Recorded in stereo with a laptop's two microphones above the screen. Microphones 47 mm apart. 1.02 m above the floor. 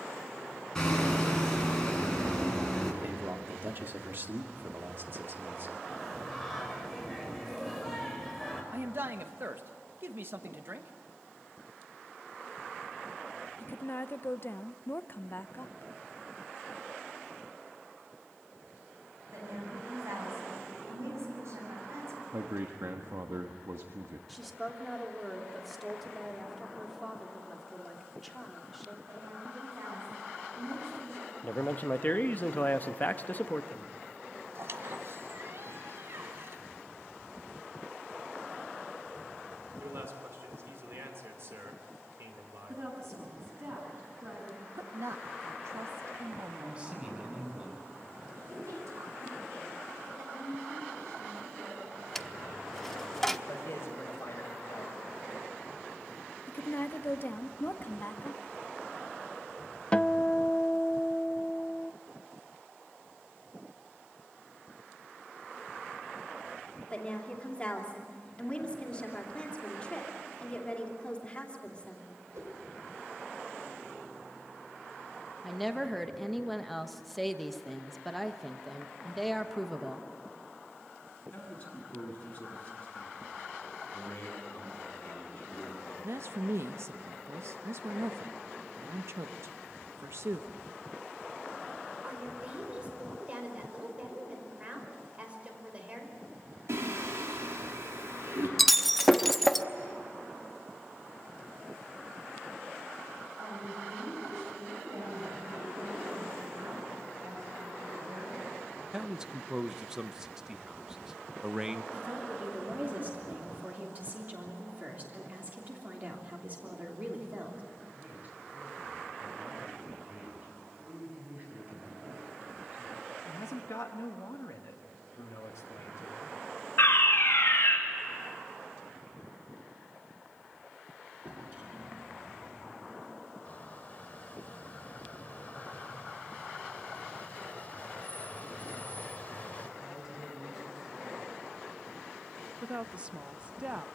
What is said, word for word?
They've rocked the Duchess of her sleep for the last six months. I am dying of thirst. Give me something to drink. I could neither go down nor come back up. My great-grandfather was convicted. She spoke not a word, but stole to bed after her father had left her like a child, shaken. Never mention my theories until I have some facts to support them. Your last question is easily answered, sir. King of Life. Without the soul's doubt, rather put not trust in homeland. Singing in England. I could neither go down nor come back up. But now here comes Allison, and we must finish up our plans for the trip and get ready to close the house for the summer. I never heard anyone else say these things, but I think them, and they are provable. And as for me, said Nicholas, as for nothing, I'm choked. Forsooth. Are your babies down in that little bedroom in the ground? Asked Jumper the Hare. Town is composed of some sixty houses, arranged. I thought it would be the wisest thing for him to see Jonathan first and ask him to find out how his father really felt. It hasn't got no water in it. Bruno explained to him. Without the smallest doubt.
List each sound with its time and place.
0.8 s hammering: 15° left (ahead or behind), 6.5 m
3.0 s a man speaking: 50° right (ahead or behind), 2 m
5.9 s singing: centre (ahead or behind), 5.5 m
8.7 s a man speaking: 45° right (ahead or behind), 1.1 m
13.6 s a woman speaking: 50° left (ahead or behind), 0.6 m
19.3 s a woman speaking: 75° right (ahead or behind), 8 m
22.3 s a man speaking: 65° right (ahead or behind), 1.2 m
24.3 s a woman speaking: centre (ahead or behind), 3 m
29.1 s a woman speaking: 75° right (ahead or behind), 8 m
31.4 s a man speaking: 35° left (ahead or behind), 0.9 m
34.5 s a squeak: 60° right (ahead or behind), 1.6 m
39.8 s a man speaking: 60° right (ahead or behind), 2.5 m
42.7 s a woman speaking: 55° right (ahead or behind), 7.5 m
44.8 s a woman speaking: 65° right (ahead or behind), 1.5 m
46.6 s a man speaking: 25° right (ahead or behind), 5.5 m
48.4 s a woman speaking: 85° right, 7 m
52.1 s a dropped coin: 5° left (ahead or behind), 0.8 m
53.5 s a man speaking: 50° left (ahead or behind), 5.5 m
56.5 s a woman speaking: 40° left (ahead or behind), 1.3 m
59.9 s a guitar: 25° left (ahead or behind), 0.6 m
66.9 s a woman speaking: 25° left (ahead or behind), 2.5 m
72.3 s a whoosh: 85° right, 4 m
75.4 s a woman speaking: 5° left (ahead or behind), 0.9 m
81.3 s a man speaking: 30° left (ahead or behind), 8.5 m
86.0 s a woman speaking: 60° right (ahead or behind), 1.0 m
92.0 s a woman speaking: 30° right (ahead or behind), 5 m
96.7 s singing: 70° right (ahead or behind), 3 m
98.6 s breaking glass: centre (ahead or behind), 1.0 m
103.4 s a woman speaking: 65° right (ahead or behind), 7 m
108.9 s a man speaking: 10° right (ahead or behind), 0.7 m
111.9 s a woman speaking: 35° right (ahead or behind), 3 m
118.0 s a man speaking: 35° right (ahead or behind), 8 m
123.2 s a man speaking: 75° left (ahead or behind), 1.3 m
126.8 s a fire alarm: 55° left (ahead or behind), 3.5 m
131.2 s a drawer: 35° right (ahead or behind), 5.5 m
133.4 s a squeak: 35° left (ahead or behind), 1.5 m
139.8 s a man speaking: 10° right (ahead or behind), 7.5 m
142.6 s a woman speaking: 25° right (ahead or behind), 0.7 m